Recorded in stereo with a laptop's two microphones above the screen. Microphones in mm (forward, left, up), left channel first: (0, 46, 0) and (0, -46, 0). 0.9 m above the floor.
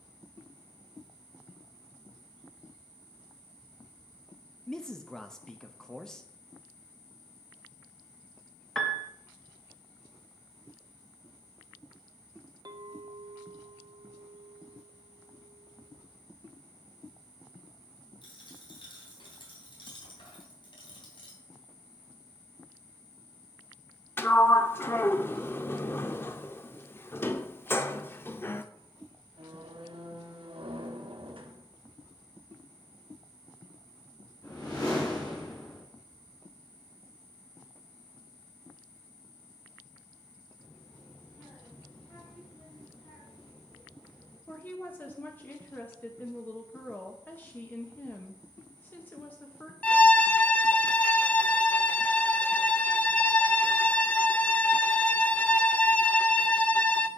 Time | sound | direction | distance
4.7 | a man speaking | 5° left (ahead or behind) | 0.7 m
8.8 | a piano | 5° left (ahead or behind) | 1.2 m
12.7 | a clink | 45° right (ahead or behind) | 0.8 m
18.2 | a dropped coin | 65° left (ahead or behind) | 3 m
24.2 | a sliding door | 25° left (ahead or behind) | 0.6 m
29.4 | a squeak | 80° right | 0.9 m
34.4 | a whoosh | 45° left (ahead or behind) | 5 m
40.6 | a child speaking | 80° left | 4.5 m
44.5 | a woman speaking | 20° left (ahead or behind) | 0.7 m
49.8 | a violin | 15° left (ahead or behind) | 0.5 m